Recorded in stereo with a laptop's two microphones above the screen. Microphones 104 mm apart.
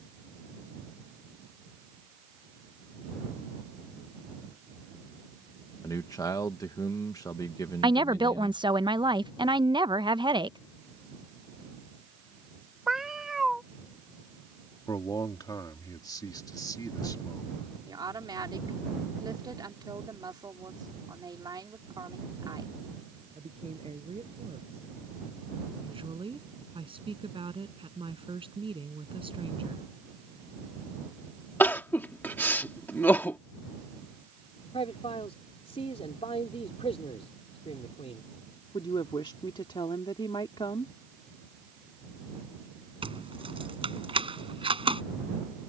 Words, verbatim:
A new child to whom shall be given I never built one so in my life, and I never have headache. For a long time, he had ceased to see the smoke. The automatic lifted until the muzzle was on a line with Carmen's eye. I became angry at once. Usually, I speak about it at my first meeting with a stranger. No. Private Files, seize and bind these prisoners, screamed the Queen. Would you have wished me to tell him that he might come?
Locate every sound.
5.8 s a man speaking: 35° left (ahead or behind)
7.8 s a woman speaking: 50° right (ahead or behind)
12.9 s a cat meowing: 5° right (ahead or behind)
14.9 s a man speaking: 40° left (ahead or behind)
17.9 s a woman speaking: 45° right (ahead or behind)
23.3 s a woman speaking: 80° right
25.8 s a woman speaking: 60° right (ahead or behind)
31.6 s crying: 20° left (ahead or behind)
34.7 s a man speaking: 80° left
38.7 s a woman speaking: 50° left (ahead or behind)
43.0 s keys jangling: 60° right (ahead or behind)